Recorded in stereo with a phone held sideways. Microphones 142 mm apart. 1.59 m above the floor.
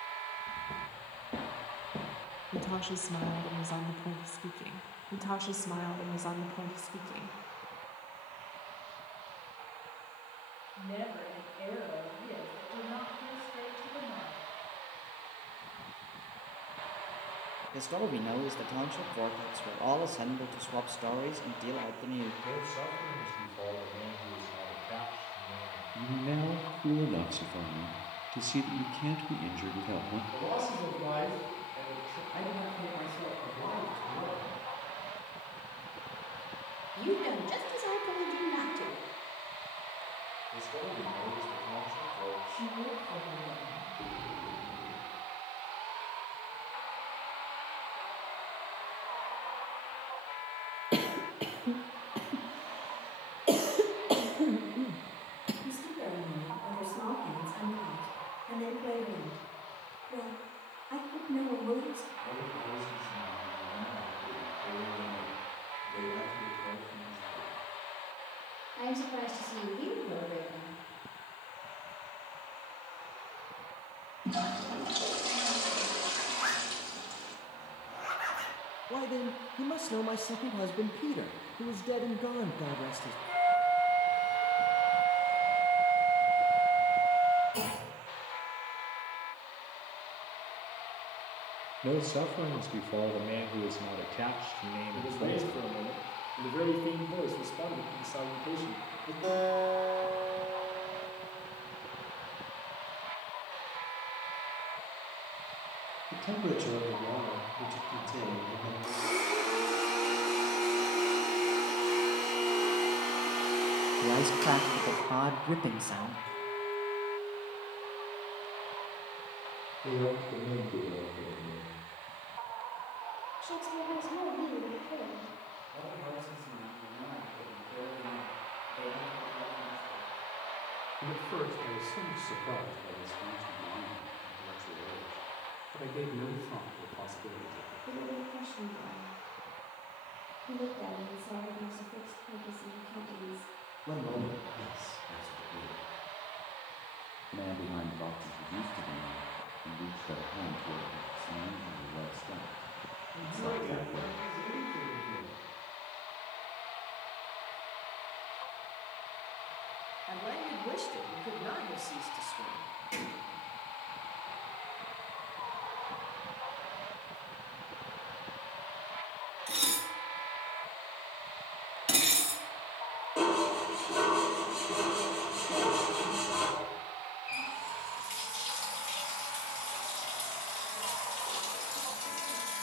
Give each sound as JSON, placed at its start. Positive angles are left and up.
{"t": 0.5, "sound": "footsteps", "side_deg": -25, "distance_m": 2.0}
{"t": 2.5, "sound": "a woman speaking", "side_deg": 45, "distance_m": 0.7}
{"t": 5.1, "sound": "a woman speaking", "side_deg": 25, "distance_m": 1.0}
{"t": 10.8, "sound": "a woman speaking", "side_deg": 15, "distance_m": 5.5}
{"t": 17.7, "sound": "a man speaking", "side_deg": -60, "distance_m": 0.6}
{"t": 22.4, "sound": "a man speaking", "side_deg": 15, "distance_m": 2.5}
{"t": 25.9, "sound": "a man speaking", "side_deg": -65, "distance_m": 0.7}
{"t": 30.3, "sound": "a man speaking", "side_deg": -80, "distance_m": 4.0}
{"t": 32.3, "sound": "a man speaking", "side_deg": 70, "distance_m": 4.5}
{"t": 37.0, "sound": "a woman speaking", "side_deg": 80, "distance_m": 1.9}
{"t": 40.5, "sound": "a man speaking", "side_deg": -60, "distance_m": 2.5}
{"t": 42.4, "sound": "a woman speaking", "side_deg": -70, "distance_m": 4.5}
{"t": 44.0, "sound": "a splash", "side_deg": 45, "distance_m": 2.5}
{"t": 50.9, "sound": "a cough", "side_deg": -45, "distance_m": 0.6}
{"t": 55.6, "sound": "a woman speaking", "side_deg": -15, "distance_m": 4.0}
{"t": 62.2, "sound": "a man speaking", "side_deg": 60, "distance_m": 5.5}
{"t": 68.8, "sound": "a woman speaking", "side_deg": 45, "distance_m": 4.5}
{"t": 74.2, "sound": "a toilet flushing", "side_deg": -35, "distance_m": 1.9}
{"t": 76.3, "sound": "a zipper", "side_deg": 0, "distance_m": 3.0}
{"t": 78.9, "sound": "a man speaking", "side_deg": 40, "distance_m": 0.6}
{"t": 83.2, "sound": "a flute", "side_deg": 75, "distance_m": 3.5}
{"t": 87.5, "sound": "a clunk", "side_deg": -40, "distance_m": 1.1}
{"t": 91.8, "sound": "a man speaking", "side_deg": -75, "distance_m": 0.6}
{"t": 94.9, "sound": "a man speaking", "side_deg": 25, "distance_m": 1.3}
{"t": 99.2, "sound": "a guitar", "side_deg": -60, "distance_m": 1.8}
{"t": 106.1, "sound": "a man speaking", "side_deg": -60, "distance_m": 1.4}
{"t": 108.8, "sound": "a blender", "side_deg": 0, "distance_m": 4.0}
{"t": 114.0, "sound": "a man speaking", "side_deg": -35, "distance_m": 0.7}
{"t": 116.3, "sound": "a clink", "side_deg": -45, "distance_m": 4.5}
{"t": 119.8, "sound": "a man speaking", "side_deg": 45, "distance_m": 4.0}
{"t": 123.4, "sound": "a woman speaking", "side_deg": 65, "distance_m": 3.5}
{"t": 125.7, "sound": "a man speaking", "side_deg": -65, "distance_m": 3.0}
{"t": 131.0, "sound": "a man speaking", "side_deg": 25, "distance_m": 1.6}
{"t": 137.9, "sound": "a woman speaking", "side_deg": -25, "distance_m": 3.5}
{"t": 143.9, "sound": "a man speaking", "side_deg": -10, "distance_m": 3.5}
{"t": 147.3, "sound": "a man speaking", "side_deg": 35, "distance_m": 0.9}
{"t": 153.1, "sound": "a man speaking", "side_deg": -85, "distance_m": 5.0}
{"t": 160.1, "sound": "a woman speaking", "side_deg": 0, "distance_m": 1.9}
{"t": 162.9, "sound": "hammering", "side_deg": 60, "distance_m": 4.5}
{"t": 169.5, "sound": "dishes clattering", "side_deg": -45, "distance_m": 1.1}
{"t": 173.2, "sound": "dishes clattering", "side_deg": -5, "distance_m": 2.5}
{"t": 177.3, "sound": "a running tap", "side_deg": 70, "distance_m": 2.5}